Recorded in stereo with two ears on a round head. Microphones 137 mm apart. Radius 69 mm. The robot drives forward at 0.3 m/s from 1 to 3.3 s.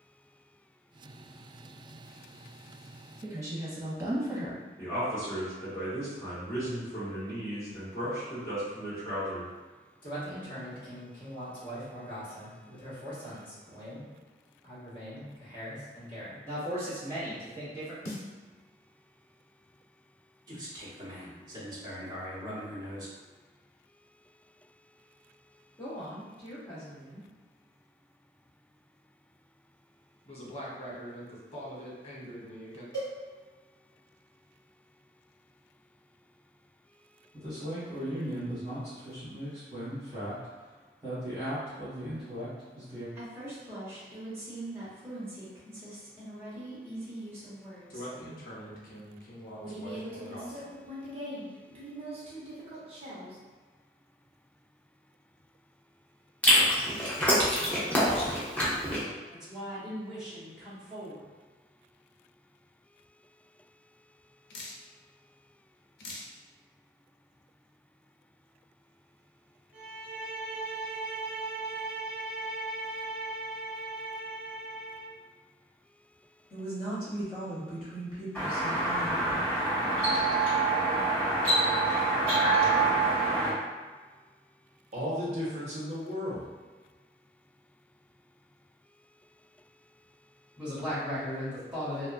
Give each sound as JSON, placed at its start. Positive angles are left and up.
{"t": 3.2, "sound": "a woman speaking", "side_deg": -20, "distance_m": 0.5}
{"t": 4.8, "sound": "a man speaking", "side_deg": 20, "distance_m": 1.5}
{"t": 10.0, "sound": "a man speaking", "side_deg": 30, "distance_m": 1.2}
{"t": 16.4, "sound": "a man speaking", "side_deg": 15, "distance_m": 1.5}
{"t": 18.1, "sound": "a snare drum", "side_deg": 65, "distance_m": 0.7}
{"t": 20.5, "sound": "a man speaking", "side_deg": -25, "distance_m": 1.1}
{"t": 25.8, "sound": "a woman speaking", "side_deg": 20, "distance_m": 0.7}
{"t": 30.2, "sound": "a man speaking", "side_deg": 40, "distance_m": 0.7}
{"t": 32.9, "sound": "a cowbell", "side_deg": 20, "distance_m": 1.7}
{"t": 37.3, "sound": "a man speaking", "side_deg": -25, "distance_m": 1.3}
{"t": 43.1, "sound": "a woman speaking", "side_deg": -15, "distance_m": 1.2}
{"t": 47.9, "sound": "a man speaking", "side_deg": 60, "distance_m": 0.8}
{"t": 49.6, "sound": "a woman speaking", "side_deg": -40, "distance_m": 0.7}
{"t": 56.4, "sound": "chewing", "side_deg": 10, "distance_m": 0.6}
{"t": 59.3, "sound": "a woman speaking", "side_deg": -5, "distance_m": 1.6}
{"t": 64.5, "sound": "dripping", "side_deg": 70, "distance_m": 0.6}
{"t": 69.7, "sound": "a violin", "side_deg": -10, "distance_m": 1.0}
{"t": 76.5, "sound": "a woman speaking", "side_deg": 40, "distance_m": 1.8}
{"t": 78.3, "sound": "a doorbell", "side_deg": 10, "distance_m": 1.8}
{"t": 84.9, "sound": "a man speaking", "side_deg": -45, "distance_m": 0.9}
{"t": 90.6, "sound": "a man speaking", "side_deg": -10, "distance_m": 1.7}